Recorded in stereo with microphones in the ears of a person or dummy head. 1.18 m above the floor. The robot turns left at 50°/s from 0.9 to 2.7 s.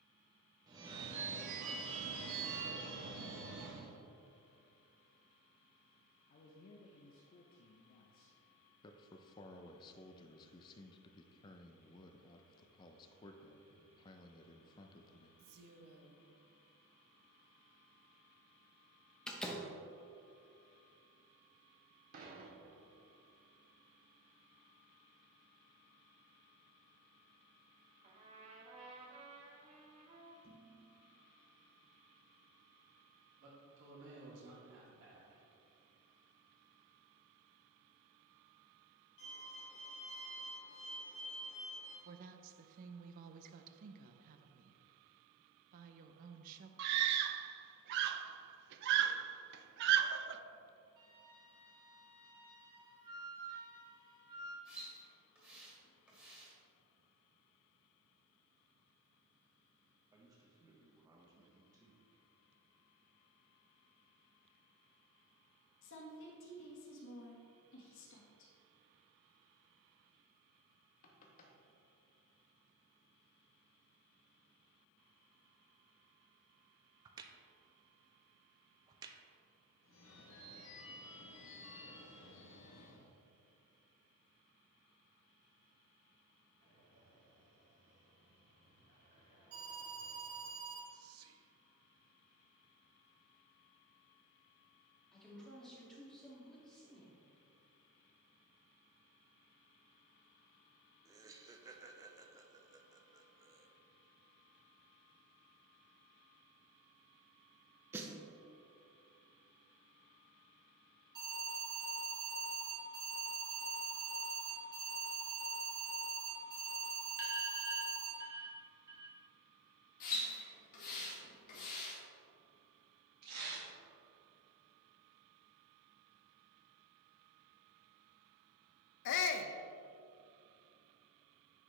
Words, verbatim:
I was nearly in the school team once. Except for faraway soldiers who seemed to be carrying wood out of the palace courtyard and piling it in front of them. Zero. But Ptolemaeus not half bad. Or that's the thing we've always got to think of, haven't we? By your own show. I used to hear you when I was making tea. Some fifty paces more, and he stopped. I can promise you two some good singing.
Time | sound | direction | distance
0.7 | a phone ringing | 20° right | 0.9 m
6.3 | a man speaking | 40° left (ahead or behind) | 0.6 m
8.8 | a man speaking | 25° left (ahead or behind) | 0.6 m
15.4 | a woman speaking | 50° right (ahead or behind) | 0.9 m
19.3 | a door slam | 5° left (ahead or behind) | 0.8 m
22.1 | dishes clattering | 50° right (ahead or behind) | 1.2 m
28.0 | a trumpet | 35° right (ahead or behind) | 1.1 m
30.4 | dishes clattering | 80° right | 2.5 m
33.4 | a man speaking | 80° right | 2.5 m
39.2 | a violin | 55° left (ahead or behind) | 2.5 m
42.0 | a woman speaking | 45° right (ahead or behind) | 0.6 m
46.8 | a scream | 55° right (ahead or behind) | 0.6 m
51.0 | a flute | 20° right (ahead or behind) | 1.6 m
54.6 | a splash | 10° right (ahead or behind) | 1.8 m
60.1 | a man speaking | 20° right (ahead or behind) | 1.3 m
65.8 | a woman speaking | 65° left (ahead or behind) | 1.5 m
71.0 | knocking | 45° left (ahead or behind) | 1.0 m
77.0 | a crack | 20° right (ahead or behind) | 0.5 m
79.8 | a phone ringing | 80° left | 1.3 m
86.6 | breathing | 60° right (ahead or behind) | 2.5 m
89.5 | an alarm | 70° right (ahead or behind) | 2.0 m
90.9 | whispering | 70° right (ahead or behind) | 0.6 m
95.1 | a woman speaking | 5° left (ahead or behind) | 2 m
101.0 | laughter | 15° right (ahead or behind) | 0.6 m
107.9 | a snare drum | 10° right (ahead or behind) | 0.8 m
111.2 | an alarm | 20° right (ahead or behind) | 2.5 m
117.2 | an alarm | 15° right (ahead or behind) | 1.3 m
120.0 | a splash | 50° left (ahead or behind) | 2 m
123.2 | tearing paper | 50° right (ahead or behind) | 2 m
129.1 | a shout | 65° left (ahead or behind) | 0.6 m